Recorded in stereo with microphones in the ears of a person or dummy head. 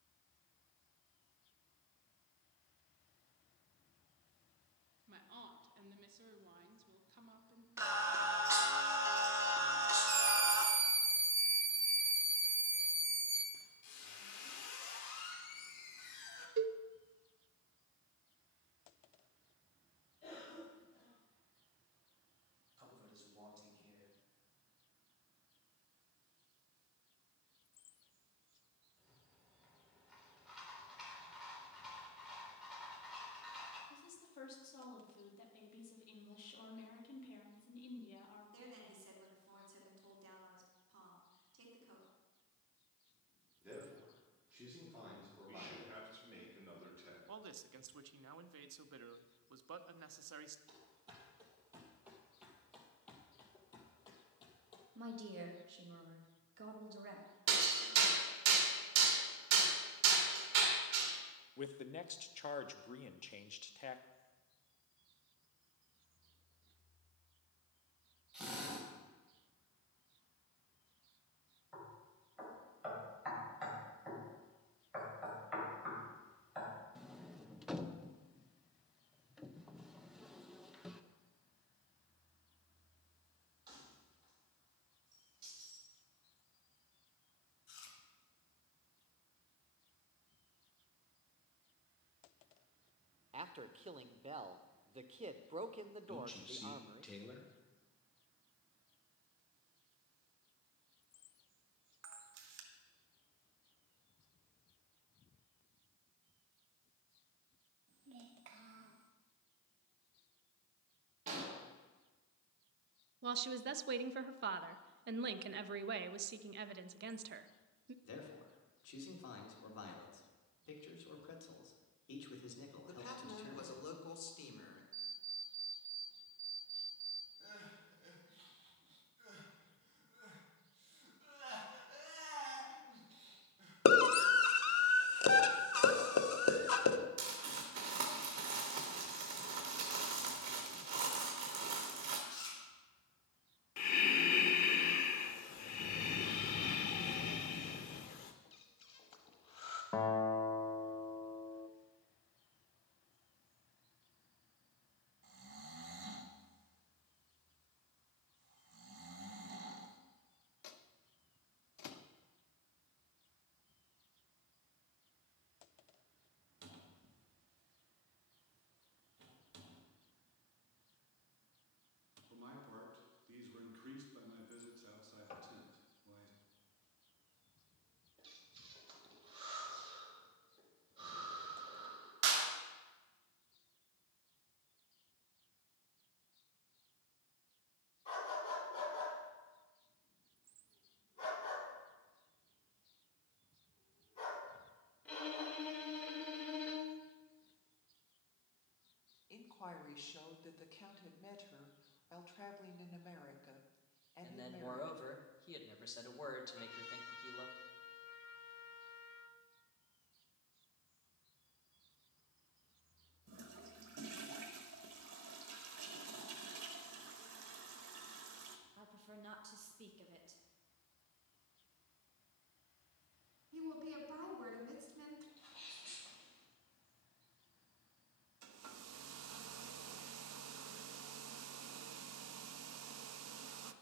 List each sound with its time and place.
5.1 s a woman speaking: 45° right (ahead or behind), 1.3 m
7.8 s singing: 10° right (ahead or behind), 1.3 m
10.1 s a scream: 65° right (ahead or behind), 1.4 m
13.5 s a squeak: 60° left (ahead or behind), 2.5 m
16.6 s a cowbell: 60° right (ahead or behind), 0.6 m
20.2 s a cough: 45° left (ahead or behind), 3 m
22.8 s a man speaking: 20° right (ahead or behind), 6 m
29.0 s a rattle: 5° left (ahead or behind), 4 m
33.9 s a woman speaking: 55° left (ahead or behind), 3 m
38.5 s a woman speaking: 75° right (ahead or behind), 2.5 m
43.6 s a man speaking: 5° right (ahead or behind), 3 m
45.5 s a man speaking: 10° right (ahead or behind), 5 m
47.3 s a man speaking: 80° right, 0.7 m
50.7 s running footsteps: 30° right (ahead or behind), 2.5 m; by 54.8 s 35° left (ahead or behind), 3 m
55.0 s a woman speaking: 60° right (ahead or behind), 1.5 m
57.5 s hammering: 75° right (ahead or behind), 1.8 m
61.6 s a man speaking: 30° left (ahead or behind), 0.6 m
68.3 s a drill: centre (ahead or behind), 3.5 m
71.7 s knocking: centre (ahead or behind), 5.5 m
77.0 s a sliding door: 5° left (ahead or behind), 0.6 m
83.7 s keys jangling: 25° right (ahead or behind), 4.5 m
87.7 s chewing: 50° left (ahead or behind), 1.3 m
93.3 s a man speaking: 25° right (ahead or behind), 0.6 m
96.1 s a man speaking: 10° left (ahead or behind), 1.0 m
102.0 s a camera shutter: 70° right (ahead or behind), 1.4 m
107.9 s a child speaking: 50° right (ahead or behind), 0.6 m
111.3 s an explosion: 40° right (ahead or behind), 3 m
113.2 s a woman speaking: 55° right (ahead or behind), 0.6 m
118.0 s a man speaking: 90° left, 1.9 m
122.9 s a man speaking: 80° left, 2 m
124.9 s an alarm clock: 20° right (ahead or behind), 3.5 m
127.4 s crying: 30° right (ahead or behind), 3 m
133.8 s a scream: 80° left, 1.3 m
137.2 s crumpling: 40° right (ahead or behind), 0.9 m
142.3 s chewing: 30° left (ahead or behind), 3 m
143.8 s breathing: 40° left (ahead or behind), 0.8 m
148.4 s breathing: 25° left (ahead or behind), 1.0 m
149.9 s a guitar: 15° left (ahead or behind), 0.7 m
155.2 s snoring: 55° right (ahead or behind), 1.1 m
160.6 s a microwave: 55° left (ahead or behind), 0.7 m
166.6 s a cupboard door: 60° right (ahead or behind), 1.7 m
172.3 s a man speaking: 70° right (ahead or behind), 1.8 m
175.3 s knocking: 45° left (ahead or behind), 2.0 m
178.2 s breathing: 25° right (ahead or behind), 2.5 m
182.2 s a clap: 60° right (ahead or behind), 2.0 m
188.1 s a dog barking: 35° left (ahead or behind), 4.5 m
195.1 s a violin: 15° left (ahead or behind), 2.5 m
199.3 s a woman speaking: 25° left (ahead or behind), 1.5 m
204.2 s a man speaking: 25° left (ahead or behind), 1.7 m
206.5 s a trumpet: 55° left (ahead or behind), 1.8 m
213.3 s a toilet flushing: 60° right (ahead or behind), 1.1 m
218.8 s a woman speaking: 35° right (ahead or behind), 0.8 m
223.5 s a woman speaking: 85° right, 2.5 m
225.4 s a sneeze: 15° left (ahead or behind), 5.5 m
228.4 s a hair dryer: 85° right, 0.6 m